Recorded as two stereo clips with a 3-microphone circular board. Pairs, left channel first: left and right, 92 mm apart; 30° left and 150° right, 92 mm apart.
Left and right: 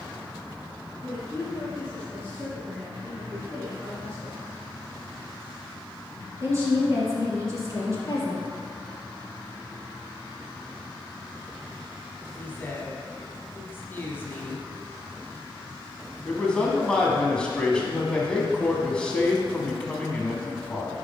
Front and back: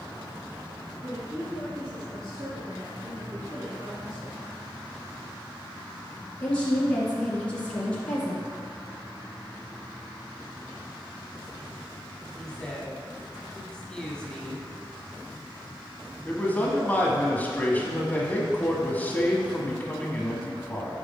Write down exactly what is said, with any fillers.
Then she invents him to meet a strange peasant. He said, "Excuse me." It was under my administration that the Hague Court was saved from becoming an empty farm.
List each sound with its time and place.
1.0 s a woman speaking: 145° right, 1.9 m
6.4 s a woman speaking: 45° right, 1.9 m
12.4 s a woman speaking: 95° left, 1.1 m
16.2 s a man speaking: 35° left, 1.1 m